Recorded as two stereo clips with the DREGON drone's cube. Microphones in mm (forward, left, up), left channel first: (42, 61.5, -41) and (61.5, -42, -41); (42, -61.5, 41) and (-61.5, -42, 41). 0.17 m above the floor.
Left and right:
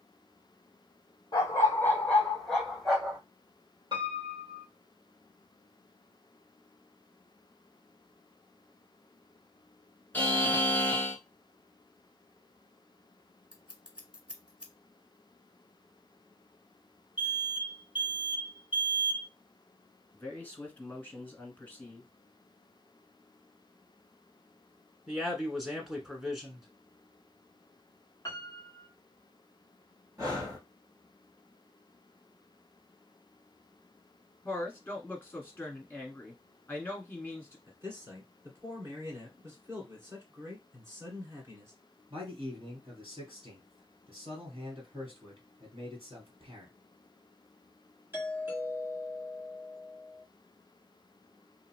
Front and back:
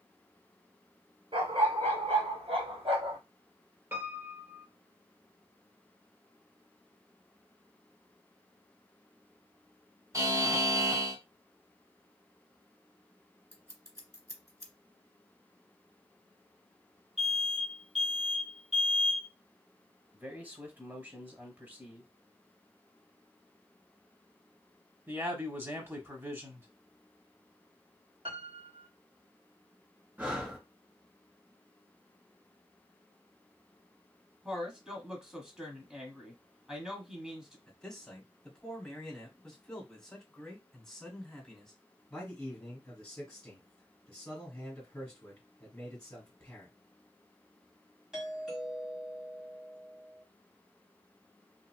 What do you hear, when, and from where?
1.3 s a dog barking: 150° left, 0.8 m; by 3.2 s 160° right, 1.5 m
3.9 s a piano: 125° right, 2 m
10.1 s a buzzer: 160° left, 1.1 m
13.5 s scissors: 10° right, 0.9 m
17.2 s an alarm: 110° right, 1.3 m
20.1 s a man speaking: 130° left, 1.1 m
25.1 s a man speaking: 160° right, 1.1 m
28.2 s a piano: 155° left, 1.4 m
30.2 s breathing: 125° right, 2.5 m
34.5 s a woman speaking: 95° left, 1.4 m
37.7 s a man speaking: 90° right, 1.8 m
42.1 s a man speaking: 85° right, 2.5 m
48.1 s a doorbell: 115° right, 2 m